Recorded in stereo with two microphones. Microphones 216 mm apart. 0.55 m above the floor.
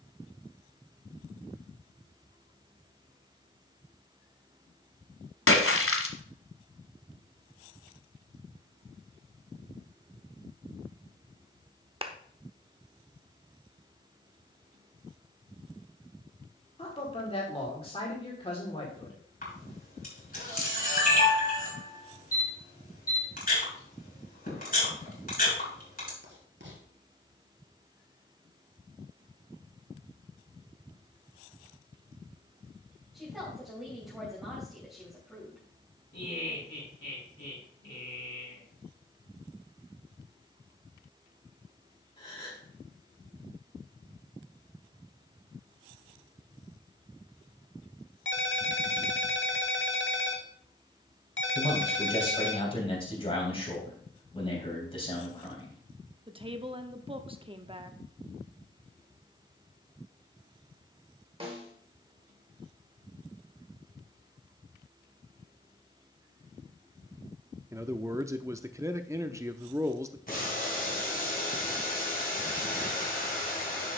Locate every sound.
5.5 s a splash: 80° left, 1.1 m
12.0 s a clap: 25° right (ahead or behind), 0.9 m
16.8 s a man speaking: 25° left (ahead or behind), 1.9 m
19.4 s a camera shutter: 40° left (ahead or behind), 6 m
26.2 s writing: 60° right (ahead or behind), 2.5 m
33.1 s a woman speaking: centre (ahead or behind), 3 m
36.1 s laughter: 55° left (ahead or behind), 5 m
42.2 s a gasp: 25° left (ahead or behind), 5.5 m
48.2 s a ringtone: 60° left (ahead or behind), 1.2 m
51.5 s a man speaking: 25° left (ahead or behind), 3.5 m
56.3 s a woman speaking: 25° right (ahead or behind), 0.8 m
61.4 s a snare drum: 25° right (ahead or behind), 2.5 m
67.7 s a man speaking: 15° right (ahead or behind), 0.6 m
70.3 s boiling: 40° left (ahead or behind), 3 m